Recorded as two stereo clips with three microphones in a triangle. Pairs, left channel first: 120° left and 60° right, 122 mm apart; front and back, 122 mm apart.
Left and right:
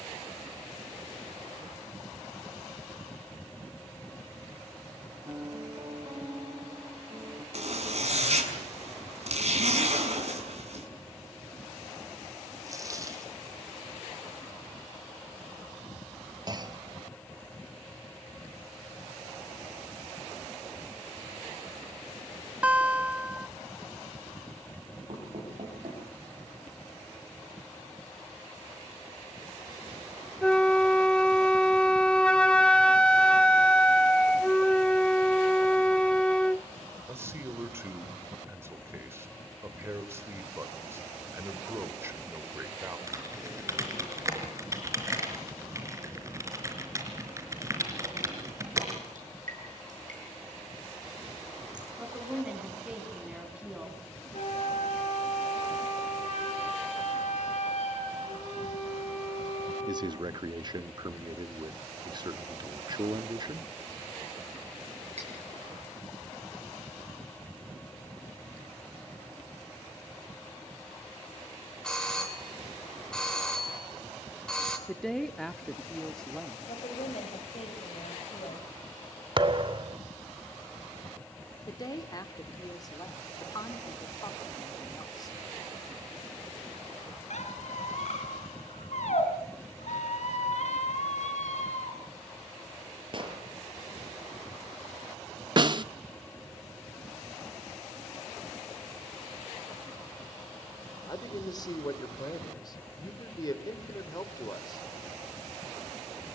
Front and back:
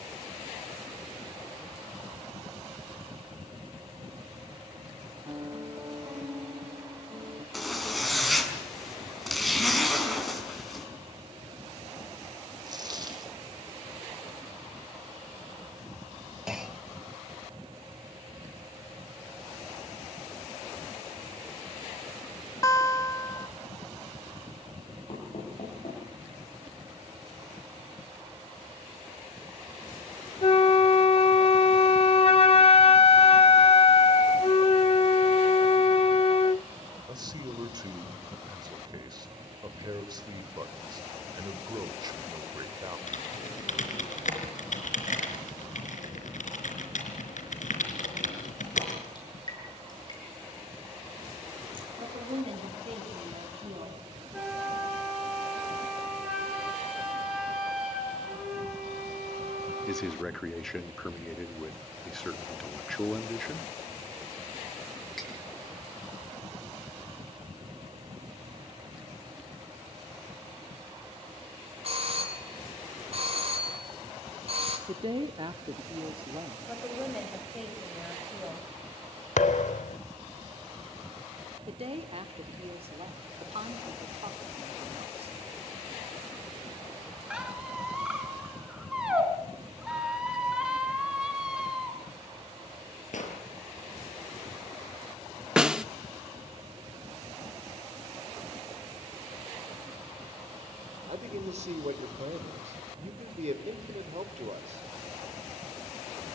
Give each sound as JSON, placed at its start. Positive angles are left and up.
{"t": 5.2, "sound": "a piano", "azimuth_deg": -125, "distance_m": 5.5}
{"t": 7.5, "sound": "a zipper", "azimuth_deg": -90, "distance_m": 6.0}
{"t": 12.7, "sound": "a dropped coin", "azimuth_deg": -125, "distance_m": 3.0}
{"t": 16.5, "sound": "a clunk", "azimuth_deg": -100, "distance_m": 0.7}
{"t": 22.6, "sound": "a guitar", "azimuth_deg": 5, "distance_m": 0.6}
{"t": 25.1, "sound": "knocking", "azimuth_deg": -30, "distance_m": 9.5}
{"t": 30.4, "sound": "a flute", "azimuth_deg": 40, "distance_m": 0.6}
{"t": 37.1, "sound": "a man speaking", "azimuth_deg": -130, "distance_m": 2.0}
{"t": 43.1, "sound": "typing on a keyboard", "azimuth_deg": 5, "distance_m": 4.0}
{"t": 49.1, "sound": "dripping", "azimuth_deg": -55, "distance_m": 6.5}
{"t": 52.0, "sound": "a woman speaking", "azimuth_deg": -145, "distance_m": 5.0}
{"t": 54.3, "sound": "a flute", "azimuth_deg": 95, "distance_m": 8.0}
{"t": 59.9, "sound": "a man speaking", "azimuth_deg": -90, "distance_m": 0.7}
{"t": 65.2, "sound": "cutlery clinking", "azimuth_deg": -90, "distance_m": 7.5}
{"t": 71.8, "sound": "a doorbell", "azimuth_deg": -155, "distance_m": 3.5}
{"t": 74.9, "sound": "a woman speaking", "azimuth_deg": -155, "distance_m": 0.8}
{"t": 76.7, "sound": "a woman speaking", "azimuth_deg": 90, "distance_m": 3.0}
{"t": 79.4, "sound": "a thud", "azimuth_deg": -15, "distance_m": 0.9}
{"t": 81.7, "sound": "a woman speaking", "azimuth_deg": 170, "distance_m": 1.7}
{"t": 87.3, "sound": "a squeak", "azimuth_deg": 95, "distance_m": 3.0}
{"t": 93.1, "sound": "an explosion", "azimuth_deg": -10, "distance_m": 4.0}
{"t": 95.6, "sound": "a snare drum", "azimuth_deg": -100, "distance_m": 0.5}
{"t": 101.1, "sound": "a man speaking", "azimuth_deg": 175, "distance_m": 2.0}